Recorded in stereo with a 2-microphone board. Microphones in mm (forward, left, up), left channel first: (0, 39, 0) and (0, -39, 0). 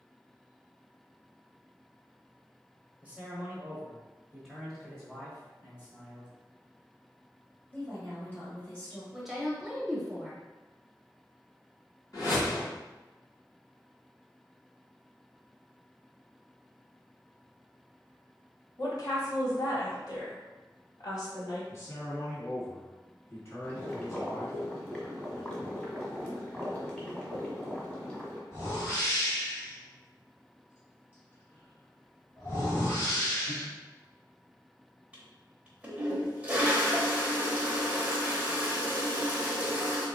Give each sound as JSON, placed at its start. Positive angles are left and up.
{"t": 3.0, "sound": "a man speaking", "side_deg": -20, "distance_m": 1.2}
{"t": 7.7, "sound": "a woman speaking", "side_deg": 20, "distance_m": 1.7}
{"t": 9.1, "sound": "a woman speaking", "side_deg": -5, "distance_m": 1.0}
{"t": 12.1, "sound": "a whoosh", "side_deg": 45, "distance_m": 1.6}
{"t": 18.8, "sound": "a woman speaking", "side_deg": 50, "distance_m": 1.6}
{"t": 21.7, "sound": "a man speaking", "side_deg": 35, "distance_m": 1.7}
{"t": 23.6, "sound": "boiling", "side_deg": 15, "distance_m": 1.4}
{"t": 28.5, "sound": "a whoosh", "side_deg": 30, "distance_m": 1.7}
{"t": 35.1, "sound": "a toilet flushing", "side_deg": -20, "distance_m": 0.8}